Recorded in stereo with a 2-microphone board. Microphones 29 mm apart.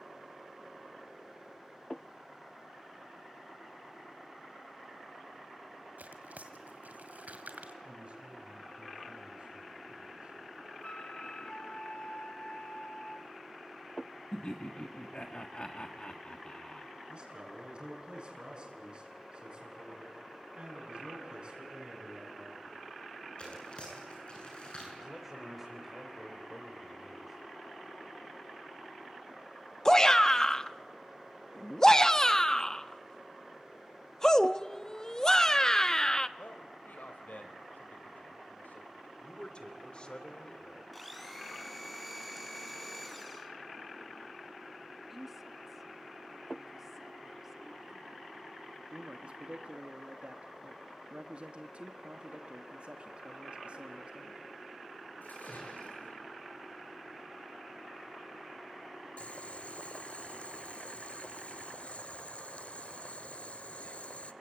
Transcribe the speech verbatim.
This tower has no place for us, at least, said Sir Philip, and it is no place for any other like that. It's not for the most powerful of bird beings. Hoo-yah! Woo-yah! Hoo-wah! Well, be off then. You were taken suddenly. Newmark is particularly adaptable, representing two contradictory conceptions by means of the same extent.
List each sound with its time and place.
6.0 s tearing paper: 65° right (ahead or behind), 2.5 m
7.8 s a man speaking: 35° right (ahead or behind), 6 m
10.8 s a flute: 35° left (ahead or behind), 2.5 m
14.3 s laughter: 35° left (ahead or behind), 1.3 m
17.1 s a man speaking: 30° right (ahead or behind), 8 m
23.4 s tearing paper: 40° left (ahead or behind), 7.5 m
25.0 s a man speaking: centre (ahead or behind), 3 m
29.9 s a shout: 20° left (ahead or behind), 0.8 m
36.4 s a man speaking: 80° left, 3 m
39.2 s a man speaking: 35° left (ahead or behind), 3 m
40.9 s a blender: 5° left (ahead or behind), 3 m
45.1 s a woman speaking: 10° right (ahead or behind), 1.6 m
48.9 s a man speaking: 45° right (ahead or behind), 1.2 m
55.2 s a splash: 75° left (ahead or behind), 8 m
59.2 s boiling: 50° left (ahead or behind), 0.9 m